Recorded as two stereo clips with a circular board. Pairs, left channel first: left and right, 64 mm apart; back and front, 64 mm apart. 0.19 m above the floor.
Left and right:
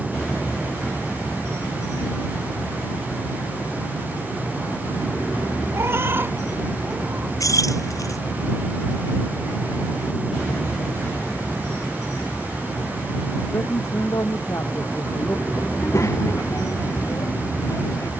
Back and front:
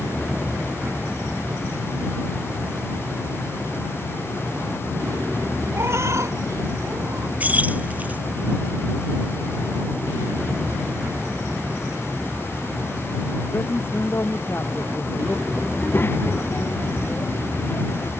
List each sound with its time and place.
5.7 s a cat meowing: 45° right; by 7.3 s 25° right
7.4 s keys jangling: 65° left
13.5 s a man speaking: 130° left
15.7 s a child speaking: 125° left